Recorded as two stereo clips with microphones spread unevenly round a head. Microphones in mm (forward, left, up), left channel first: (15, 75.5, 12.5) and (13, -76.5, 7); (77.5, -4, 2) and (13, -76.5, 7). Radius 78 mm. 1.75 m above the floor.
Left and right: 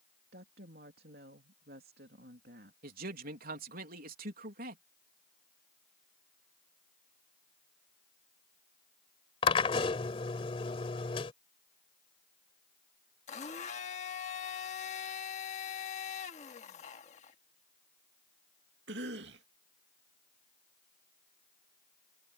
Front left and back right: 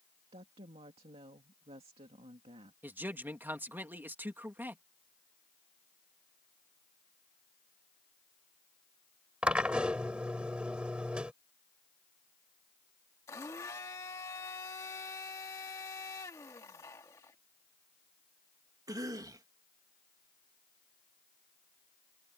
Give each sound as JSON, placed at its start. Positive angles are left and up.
{"t": 0.3, "sound": "a woman speaking", "azimuth_deg": -120}
{"t": 2.8, "sound": "a man speaking", "azimuth_deg": -65}
{"t": 9.4, "sound": "a drill", "azimuth_deg": 145}
{"t": 13.3, "sound": "a blender", "azimuth_deg": 105}
{"t": 18.9, "sound": "a cough", "azimuth_deg": -80}